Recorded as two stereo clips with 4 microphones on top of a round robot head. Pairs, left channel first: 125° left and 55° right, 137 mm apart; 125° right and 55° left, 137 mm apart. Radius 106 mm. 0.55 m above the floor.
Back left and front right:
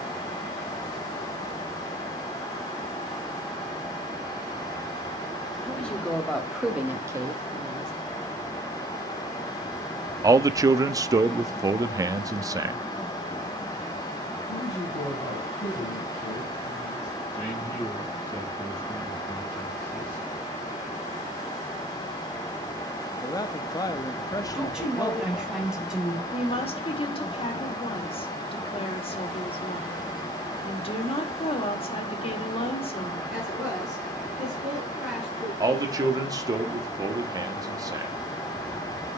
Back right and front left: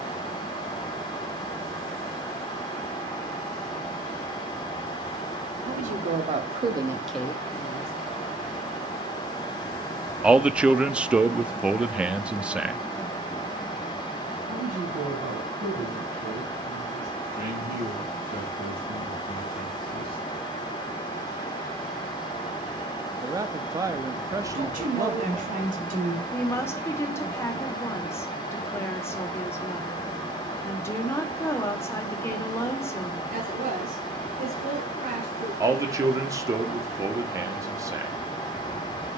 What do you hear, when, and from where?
5.7 s a woman speaking: 45° left, 2.5 m; by 7.9 s 110° right, 1.6 m
10.2 s a man speaking: 20° right, 0.6 m
14.5 s a woman speaking: 65° left, 4 m
17.3 s a man speaking: 50° left, 7 m
23.2 s a man speaking: 95° left, 0.8 m
24.5 s a woman speaking: 30° left, 4.5 m
26.3 s a woman speaking: 165° left, 2.5 m
33.3 s a woman speaking: 30° left, 6.5 m
35.6 s a man speaking: straight ahead, 1.8 m